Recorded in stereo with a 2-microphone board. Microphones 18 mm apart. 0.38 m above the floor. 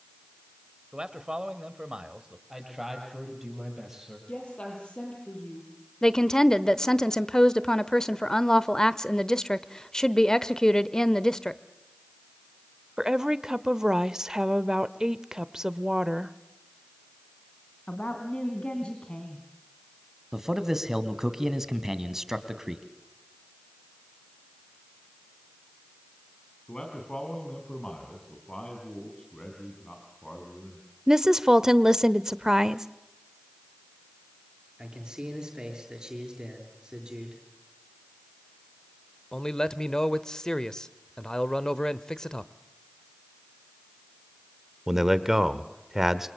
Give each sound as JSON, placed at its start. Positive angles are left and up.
{"t": 0.9, "sound": "a man speaking", "side_deg": -50, "distance_m": 2.0}
{"t": 2.5, "sound": "a man speaking", "side_deg": -10, "distance_m": 8.0}
{"t": 4.3, "sound": "a woman speaking", "side_deg": 75, "distance_m": 9.0}
{"t": 6.0, "sound": "a woman speaking", "side_deg": 30, "distance_m": 0.9}
{"t": 13.0, "sound": "a woman speaking", "side_deg": -35, "distance_m": 0.9}
{"t": 17.9, "sound": "a woman speaking", "side_deg": 70, "distance_m": 3.0}
{"t": 20.3, "sound": "a man speaking", "side_deg": -20, "distance_m": 2.5}
{"t": 26.7, "sound": "a man speaking", "side_deg": 45, "distance_m": 4.0}
{"t": 31.1, "sound": "a woman speaking", "side_deg": -30, "distance_m": 0.9}
{"t": 34.8, "sound": "a man speaking", "side_deg": -40, "distance_m": 7.5}
{"t": 39.3, "sound": "a man speaking", "side_deg": 30, "distance_m": 1.0}
{"t": 44.9, "sound": "a man speaking", "side_deg": -20, "distance_m": 1.4}